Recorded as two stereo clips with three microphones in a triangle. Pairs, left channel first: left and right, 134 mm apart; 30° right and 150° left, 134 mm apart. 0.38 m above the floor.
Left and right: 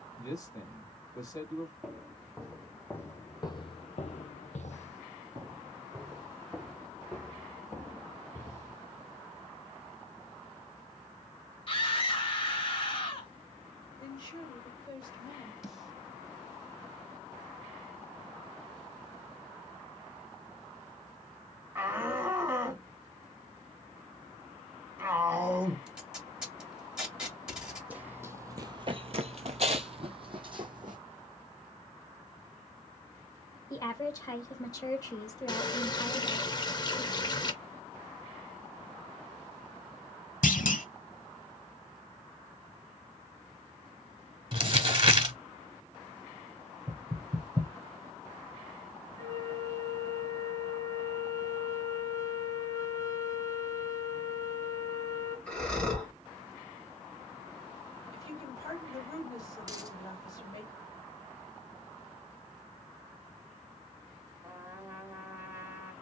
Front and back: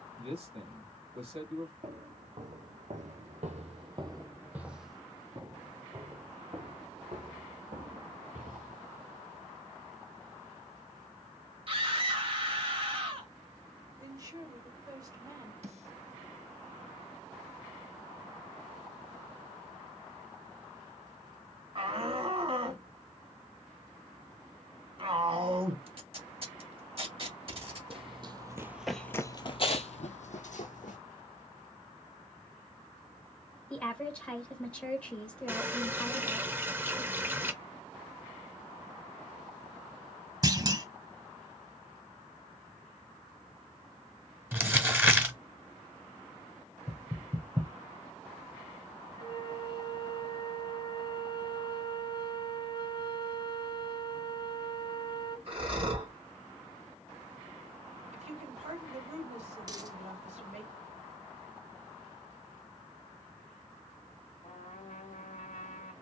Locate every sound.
0.2 s a man speaking: 140° left, 1.5 m
1.8 s footsteps: straight behind, 1.5 m; by 5.0 s 60° left, 0.9 m
5.3 s footsteps: 150° right, 1.6 m; by 8.8 s 155° left, 2.5 m
11.7 s a scream: 120° left, 1.6 m
14.0 s a woman speaking: 110° left, 1.8 m
15.6 s a snare drum: 175° right, 2.5 m
21.8 s a shout: 165° right, 2.5 m
25.9 s tape being pulled: 175° right, 2.5 m
27.9 s running footsteps: 165° right, 0.8 m; by 31.0 s 35° right, 1.2 m
33.7 s a woman speaking: 45° left, 1.4 m
35.5 s a running tap: 90° left, 0.7 m
40.4 s a clunk: 90° left, 0.8 m
44.5 s crumpling: 135° right, 1.1 m
46.9 s knocking: 145° right, 1.8 m
49.2 s a flute: 25° left, 1.0 m
55.5 s breathing: 170° left, 2 m
58.1 s a woman speaking: 145° left, 3 m
59.6 s a dropped coin: 150° right, 0.8 m
64.4 s a trumpet: 20° right, 1.3 m